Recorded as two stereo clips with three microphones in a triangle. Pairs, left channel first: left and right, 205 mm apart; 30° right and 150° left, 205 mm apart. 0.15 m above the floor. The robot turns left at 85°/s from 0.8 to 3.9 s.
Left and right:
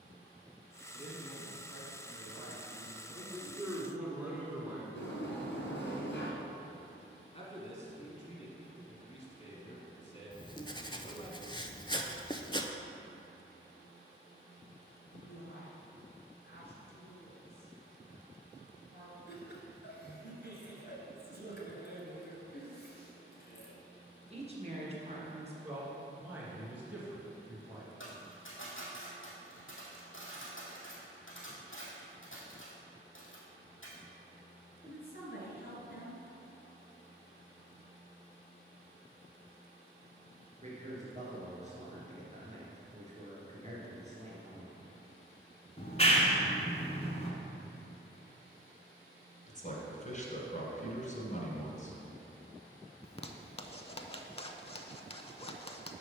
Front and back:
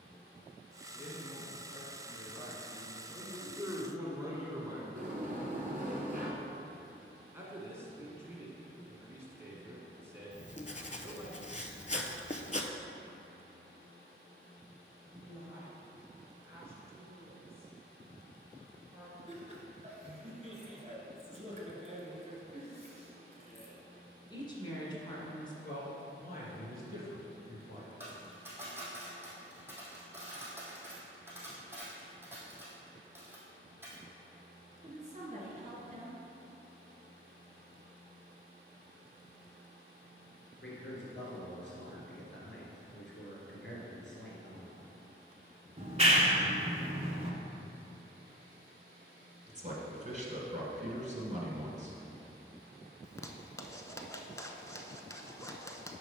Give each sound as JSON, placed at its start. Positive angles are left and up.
{"t": 0.9, "sound": "a man speaking", "azimuth_deg": -120, "distance_m": 1.7}
{"t": 3.1, "sound": "a man speaking", "azimuth_deg": -95, "distance_m": 1.7}
{"t": 5.0, "sound": "a sliding door", "azimuth_deg": 105, "distance_m": 1.8}
{"t": 7.3, "sound": "a man speaking", "azimuth_deg": 85, "distance_m": 1.5}
{"t": 10.3, "sound": "writing", "azimuth_deg": 20, "distance_m": 0.5}
{"t": 15.1, "sound": "a woman speaking", "azimuth_deg": 75, "distance_m": 2.5}
{"t": 19.3, "sound": "laughter", "azimuth_deg": 100, "distance_m": 1.8}
{"t": 24.3, "sound": "a woman speaking", "azimuth_deg": -80, "distance_m": 1.6}
{"t": 25.6, "sound": "a man speaking", "azimuth_deg": -10, "distance_m": 2.5}
{"t": 28.0, "sound": "a dropped coin", "azimuth_deg": 70, "distance_m": 2.0}
{"t": 34.8, "sound": "a woman speaking", "azimuth_deg": 105, "distance_m": 1.8}
{"t": 40.6, "sound": "a man speaking", "azimuth_deg": -35, "distance_m": 2.0}
{"t": 45.8, "sound": "a clap", "azimuth_deg": 125, "distance_m": 0.9}
{"t": 49.5, "sound": "a man speaking", "azimuth_deg": 120, "distance_m": 1.5}
{"t": 53.0, "sound": "a zipper", "azimuth_deg": 35, "distance_m": 0.5}